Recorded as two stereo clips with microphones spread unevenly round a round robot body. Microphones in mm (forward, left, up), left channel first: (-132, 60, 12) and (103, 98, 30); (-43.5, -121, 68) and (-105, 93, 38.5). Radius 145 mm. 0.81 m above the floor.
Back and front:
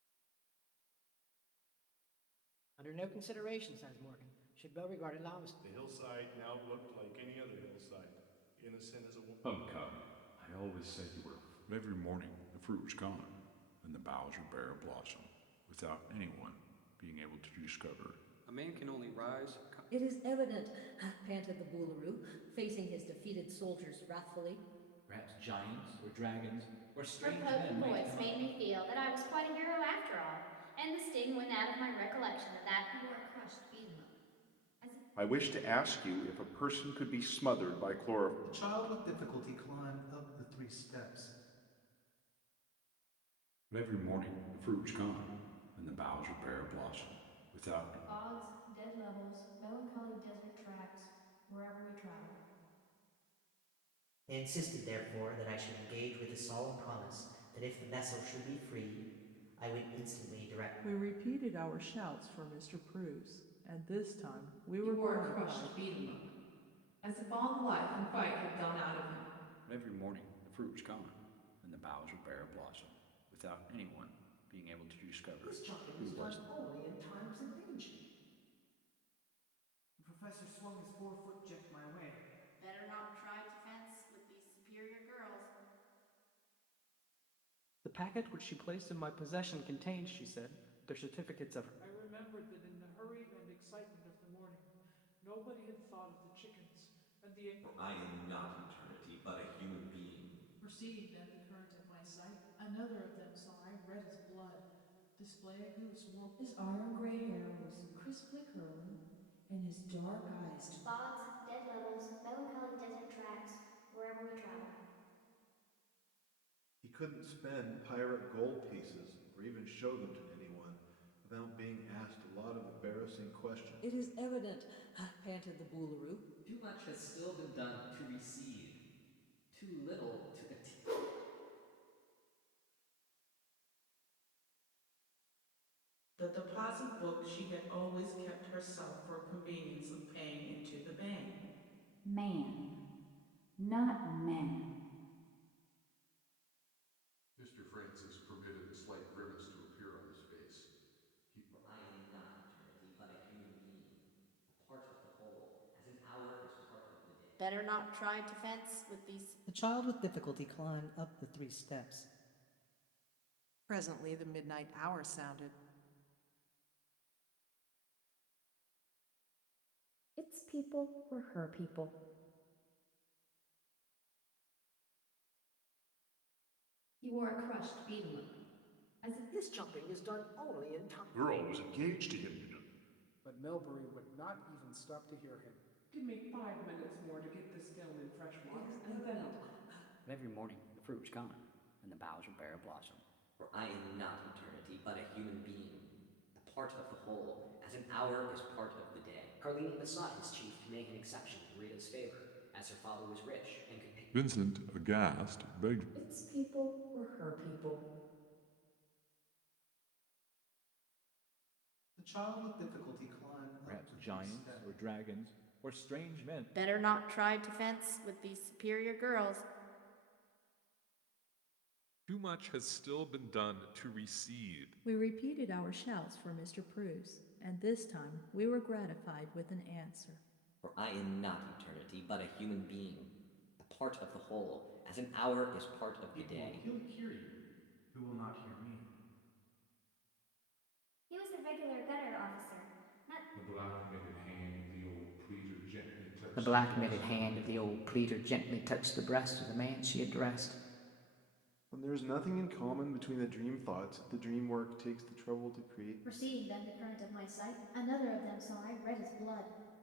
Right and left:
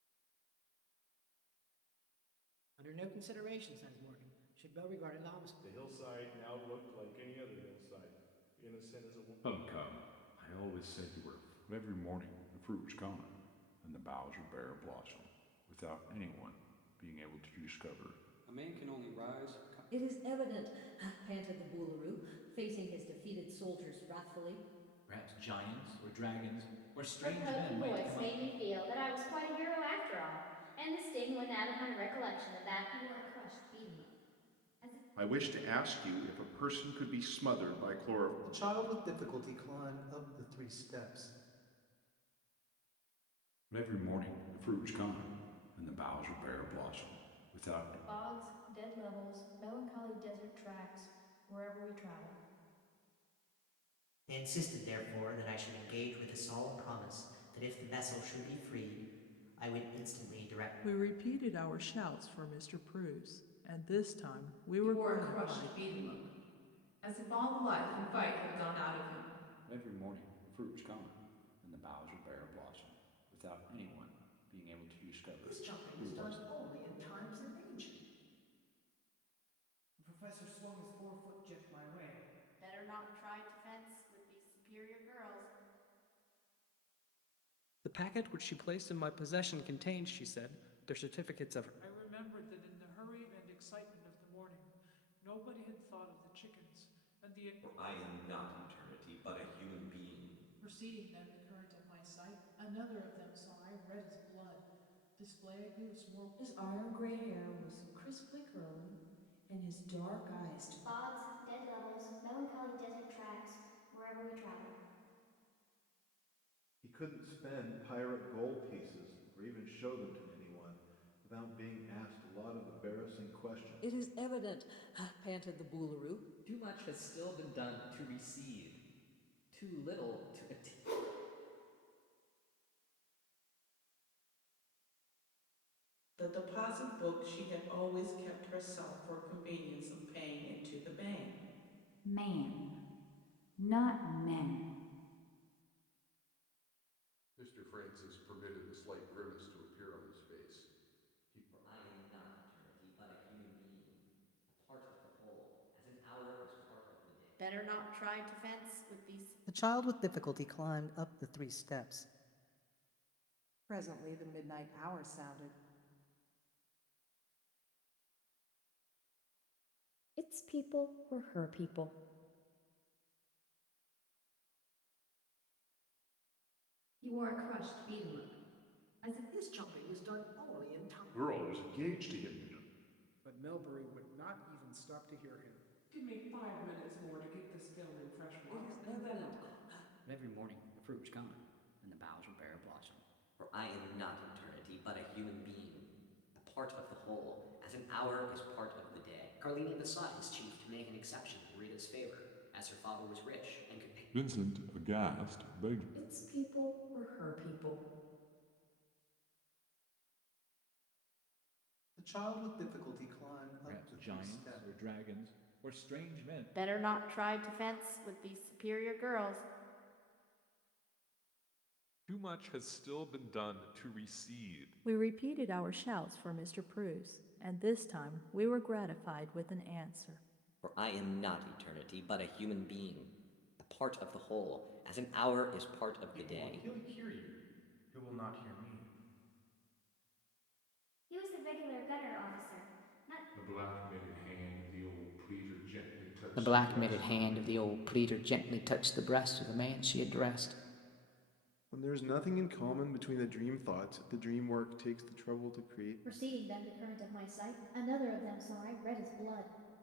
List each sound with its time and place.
2.8 s a man speaking: 105° left, 1.1 m
5.6 s a man speaking: 10° left, 2 m
9.4 s a man speaking: 80° right, 1.0 m
11.7 s a man speaking: 15° left, 0.9 m
18.5 s a man speaking: 40° left, 1.4 m
19.9 s a woman speaking: 50° left, 1.3 m
25.1 s a man speaking: 50° right, 2.5 m
27.2 s a woman speaking: 10° left, 3 m
32.9 s a woman speaking: 25° left, 2.5 m
35.2 s a man speaking: 110° left, 1.3 m
38.4 s a man speaking: straight behind, 2.5 m
43.7 s a man speaking: 40° right, 1.7 m
48.1 s a woman speaking: 165° right, 3.5 m
54.3 s a man speaking: 70° right, 2.5 m
60.8 s a woman speaking: 75° right, 0.8 m
64.8 s a woman speaking: 100° right, 5.5 m
69.7 s a man speaking: 40° left, 1.4 m
75.4 s a man speaking: 130° right, 6.5 m
80.0 s a man speaking: 165° left, 5 m
82.6 s a woman speaking: 170° right, 6 m
87.8 s a man speaking: 95° right, 0.6 m
91.8 s a woman speaking: 90° right, 1.6 m
97.6 s a man speaking: 120° right, 5 m
100.6 s a woman speaking: 160° left, 5 m
106.4 s a woman speaking: 110° right, 3.5 m
110.8 s a woman speaking: 60° right, 3.5 m
116.8 s a man speaking: 15° left, 1.6 m
123.8 s a woman speaking: 135° right, 0.9 m
126.5 s a man speaking: 130° right, 1.5 m
130.8 s a whoosh: 115° right, 4 m
136.2 s a woman speaking: 120° right, 4.5 m
142.1 s a woman speaking: 85° right, 1.0 m
147.4 s a man speaking: 145° right, 4 m
151.5 s a man speaking: 140° right, 7 m
157.4 s a woman speaking: 80° left, 1.4 m
159.5 s a man speaking: 150° right, 0.5 m
163.7 s a woman speaking: 30° left, 0.8 m
170.2 s a woman speaking: 110° right, 0.6 m
177.0 s a woman speaking: 140° left, 5 m
179.3 s a man speaking: 110° left, 2 m
181.1 s a man speaking: 20° left, 1.4 m
183.2 s a man speaking: 120° left, 1.5 m
185.9 s a woman speaking: 90° right, 6.5 m
188.5 s a woman speaking: 145° right, 2.5 m
190.1 s a man speaking: 110° left, 1.2 m
193.4 s a man speaking: 50° right, 2 m
199.4 s a man speaking: 85° right, 2.5 m
204.1 s a man speaking: 55° left, 0.7 m
205.9 s a woman speaking: 65° right, 3.5 m
212.0 s a man speaking: 150° right, 2.5 m
213.7 s a man speaking: 90° left, 0.6 m
216.6 s a woman speaking: 35° left, 0.9 m
222.1 s a man speaking: 20° left, 0.5 m
224.8 s a woman speaking: straight behind, 0.6 m
230.6 s a man speaking: 130° right, 1.0 m
236.1 s a man speaking: 160° right, 4.5 m
241.1 s a woman speaking: 25° right, 3.5 m
243.3 s a man speaking: 110° right, 7.5 m
246.4 s a man speaking: 125° right, 0.7 m
251.7 s a man speaking: 85° right, 0.8 m
256.1 s a woman speaking: 155° left, 1.4 m